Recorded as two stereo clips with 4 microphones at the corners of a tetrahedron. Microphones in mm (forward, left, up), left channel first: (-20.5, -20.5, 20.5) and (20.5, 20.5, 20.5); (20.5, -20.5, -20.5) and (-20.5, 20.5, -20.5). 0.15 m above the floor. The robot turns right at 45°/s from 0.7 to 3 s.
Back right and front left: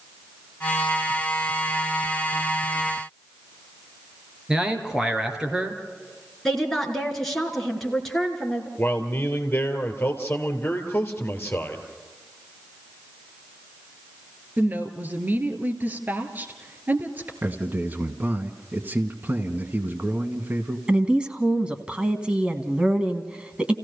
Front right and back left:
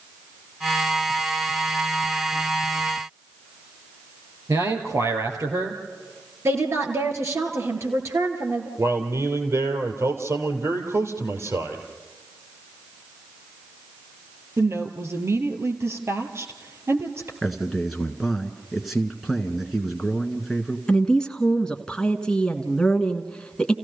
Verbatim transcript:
May I inquire after her? They did not dare to shout to him to return from the... While kneeling there, I felt someone very close to my side. The note was immediately dispatched, and its... As the days went by, it seemed plain that he was growing in favor. And in these homes of piety and learning, the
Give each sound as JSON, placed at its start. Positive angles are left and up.
{"t": 4.5, "sound": "a man speaking", "azimuth_deg": 125, "distance_m": 3.5}
{"t": 6.5, "sound": "a woman speaking", "azimuth_deg": 145, "distance_m": 3.0}
{"t": 8.8, "sound": "a man speaking", "azimuth_deg": 170, "distance_m": 3.5}
{"t": 14.6, "sound": "a woman speaking", "azimuth_deg": 100, "distance_m": 2.5}
{"t": 17.4, "sound": "a man speaking", "azimuth_deg": 45, "distance_m": 1.5}
{"t": 20.9, "sound": "a woman speaking", "azimuth_deg": 5, "distance_m": 1.4}